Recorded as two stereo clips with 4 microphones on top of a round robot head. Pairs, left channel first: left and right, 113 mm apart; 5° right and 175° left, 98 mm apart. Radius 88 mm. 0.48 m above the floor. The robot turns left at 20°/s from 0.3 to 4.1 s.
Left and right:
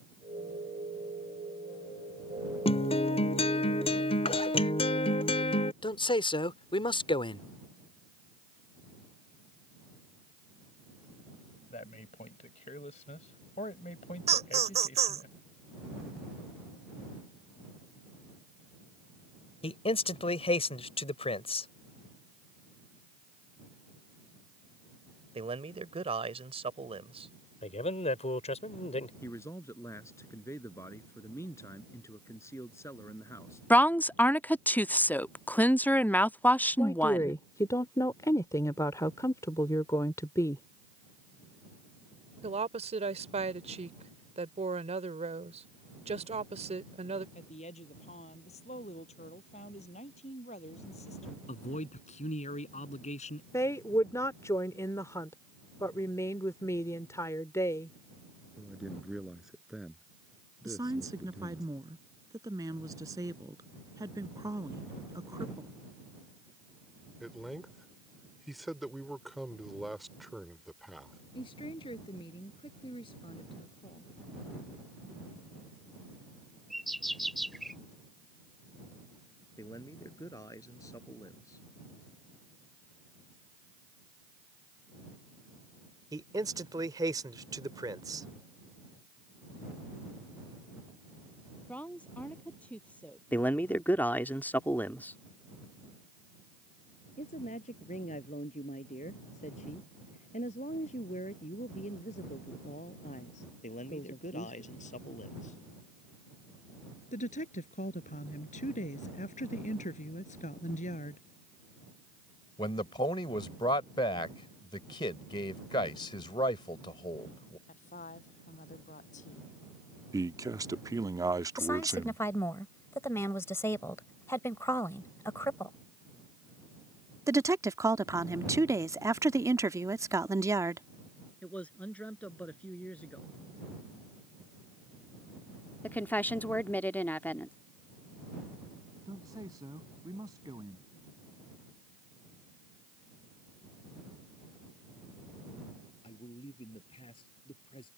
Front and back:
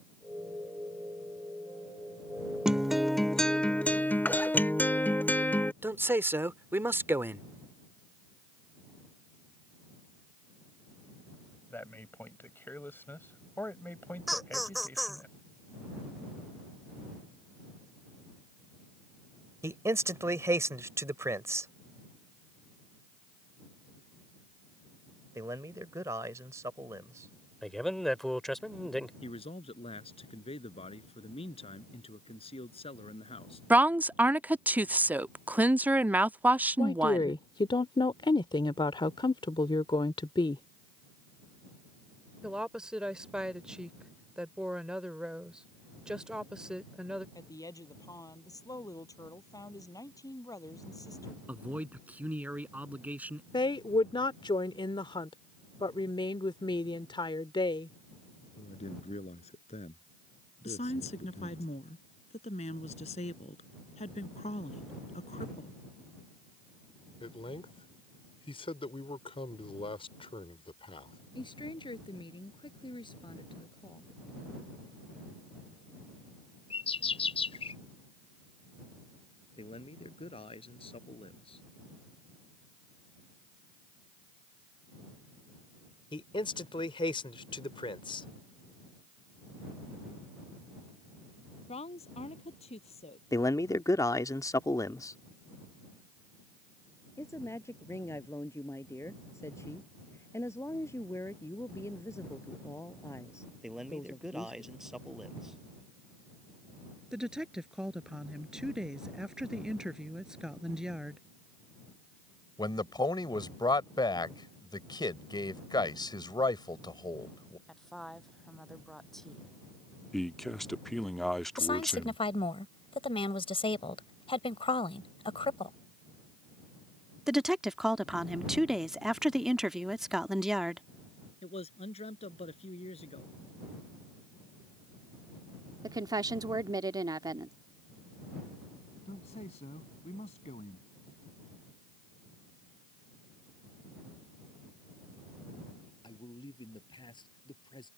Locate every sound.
2.6 s a guitar: 95° left; by 5.7 s 65° left
5.8 s a man speaking: 115° left
11.7 s a man speaking: 65° left
14.3 s laughter: 95° right
19.6 s a man speaking: 115° left
25.4 s a man speaking: 120° right
27.6 s a man speaking: 85° left
29.2 s a man speaking: 20° left
33.7 s a woman speaking: 135° left
36.8 s a woman speaking: 25° left
42.4 s a woman speaking: 100° right
47.4 s a woman speaking: 50° left
51.5 s a man speaking: 105° left
53.5 s a woman speaking: 25° left
58.6 s a man speaking: 5° right
60.6 s a woman speaking: 25° right
67.2 s a man speaking: straight ahead
71.3 s a woman speaking: 35° left
76.7 s a bird: straight ahead
79.6 s a man speaking: 20° left
86.1 s a man speaking: 35° right
91.7 s a woman speaking: 10° left
93.3 s a man speaking: 25° left
97.2 s a woman speaking: 60° left
103.6 s a man speaking: 90° left
107.1 s a woman speaking: 95° left
112.6 s a man speaking: 40° left
117.7 s a woman speaking: 85° left
120.1 s a man speaking: 90° right
121.6 s a woman speaking: 20° left
127.3 s a woman speaking: 105° right
131.4 s a man speaking: 10° left
135.8 s a woman speaking: 155° left
139.1 s a man speaking: 25° right
146.0 s a man speaking: 35° left